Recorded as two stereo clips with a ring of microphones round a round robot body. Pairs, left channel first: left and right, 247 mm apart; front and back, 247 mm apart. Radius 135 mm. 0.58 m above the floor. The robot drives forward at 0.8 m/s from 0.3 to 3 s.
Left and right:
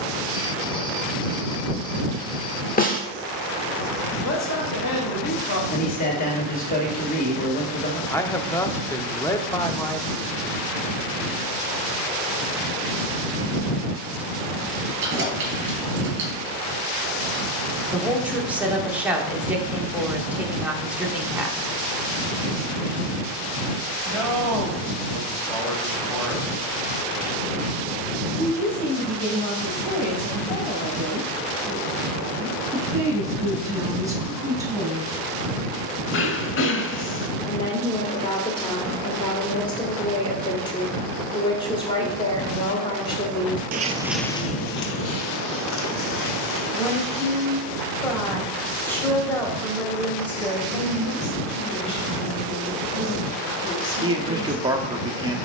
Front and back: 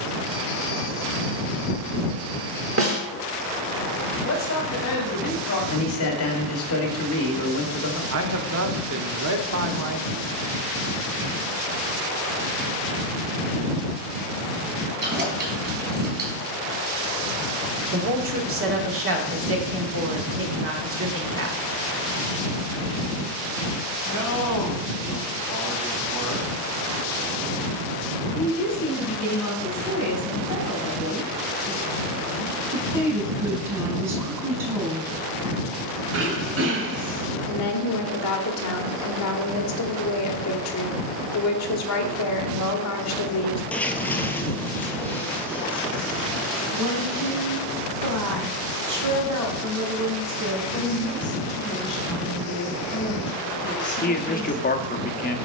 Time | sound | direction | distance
2.8 | a snare drum | 145° left | 1.4 m
4.2 | a man speaking | 45° left | 3.5 m
5.7 | a man speaking | 30° left | 2 m
8.1 | a man speaking | 170° left | 1.0 m
15.0 | keys jangling | 130° right | 4 m
17.9 | a woman speaking | 175° right | 1.8 m
24.1 | a man speaking | 175° right | 4 m
28.3 | a woman speaking | 25° left | 4 m
32.7 | a woman speaking | 165° right | 4.5 m
36.1 | throat clearing | 130° left | 0.8 m
37.5 | a woman speaking | 20° left | 1.5 m
43.7 | footsteps | 80° right | 0.6 m
46.7 | a woman speaking | 170° left | 3 m
50.7 | a woman speaking | 75° left | 3.5 m
54.0 | a man speaking | 25° right | 1.0 m